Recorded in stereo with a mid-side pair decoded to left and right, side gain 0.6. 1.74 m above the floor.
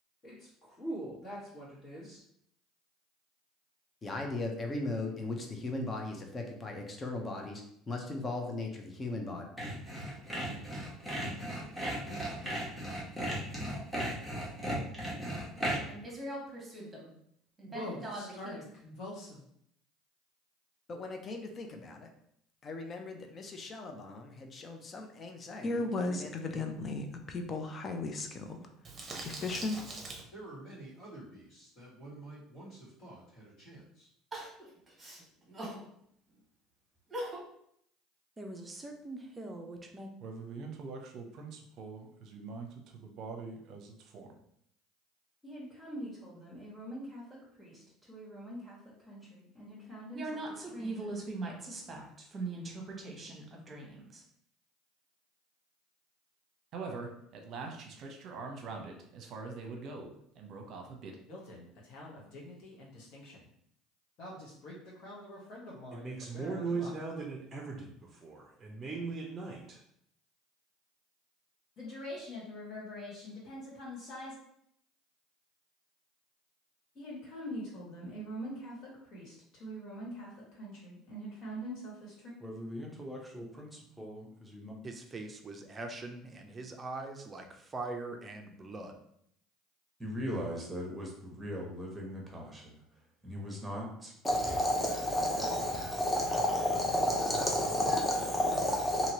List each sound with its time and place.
0.2 s a woman speaking: 40° left, 1.7 m
4.0 s a man speaking: 25° left, 0.7 m
9.6 s sawing: 5° left, 1.2 m
15.9 s a woman speaking: 20° right, 1.4 m
17.6 s a woman speaking: 60° left, 1.2 m
20.9 s a man speaking: 35° left, 0.5 m
25.6 s a woman speaking: 35° left, 0.5 m
28.9 s crumpling: 30° right, 0.8 m
30.3 s a man speaking: 50° left, 1.9 m
34.3 s crying: 15° right, 1.7 m
38.4 s a woman speaking: 20° right, 0.5 m
40.2 s a man speaking: 60° right, 0.6 m
45.4 s a woman speaking: 5° right, 1.2 m
50.1 s a woman speaking: 25° right, 1.1 m
56.7 s a man speaking: 55° right, 0.7 m
61.3 s a man speaking: 65° left, 1.2 m
64.2 s a man speaking: 60° left, 1.0 m
65.9 s a man speaking: 20° right, 0.6 m
71.8 s a woman speaking: 50° left, 1.3 m
77.0 s a woman speaking: 60° left, 1.8 m
82.4 s a man speaking: straight ahead, 0.8 m
84.8 s a man speaking: 25° right, 0.5 m
90.0 s a man speaking: 15° right, 1.2 m
94.2 s boiling: 10° left, 0.7 m